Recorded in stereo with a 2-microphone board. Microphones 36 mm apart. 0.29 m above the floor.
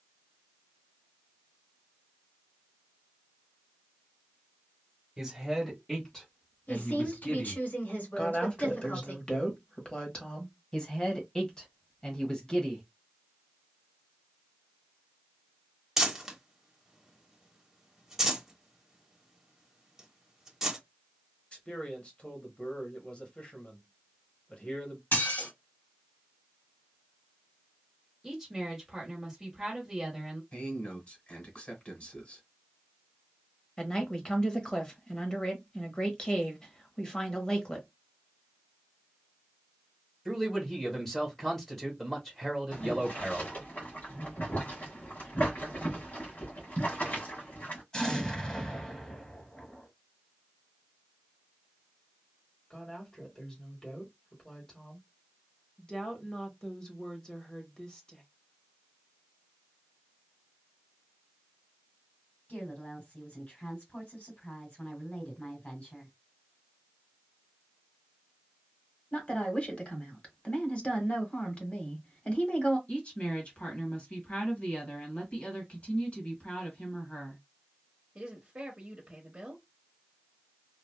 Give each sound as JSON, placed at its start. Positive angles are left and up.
{"t": 5.2, "sound": "a man speaking", "side_deg": -20, "distance_m": 1.4}
{"t": 6.7, "sound": "a woman speaking", "side_deg": 60, "distance_m": 2.0}
{"t": 8.2, "sound": "a woman speaking", "side_deg": 25, "distance_m": 1.1}
{"t": 10.7, "sound": "a man speaking", "side_deg": 20, "distance_m": 1.6}
{"t": 16.0, "sound": "crumpling", "side_deg": -15, "distance_m": 0.9}
{"t": 21.5, "sound": "a man speaking", "side_deg": 30, "distance_m": 1.0}
{"t": 25.1, "sound": "dishes clattering", "side_deg": 65, "distance_m": 1.9}
{"t": 28.2, "sound": "a woman speaking", "side_deg": -15, "distance_m": 1.4}
{"t": 30.5, "sound": "a man speaking", "side_deg": 40, "distance_m": 1.4}
{"t": 33.8, "sound": "a man speaking", "side_deg": 20, "distance_m": 1.0}
{"t": 40.2, "sound": "a man speaking", "side_deg": 10, "distance_m": 1.3}
{"t": 42.7, "sound": "boiling", "side_deg": 60, "distance_m": 1.4}
{"t": 47.9, "sound": "an explosion", "side_deg": 20, "distance_m": 1.1}
{"t": 52.7, "sound": "a woman speaking", "side_deg": 15, "distance_m": 1.5}
{"t": 55.8, "sound": "a woman speaking", "side_deg": 20, "distance_m": 0.9}
{"t": 62.5, "sound": "a woman speaking", "side_deg": 45, "distance_m": 2.5}
{"t": 69.1, "sound": "a woman speaking", "side_deg": 35, "distance_m": 1.4}
{"t": 72.9, "sound": "a woman speaking", "side_deg": 40, "distance_m": 1.9}
{"t": 78.2, "sound": "a woman speaking", "side_deg": -20, "distance_m": 0.9}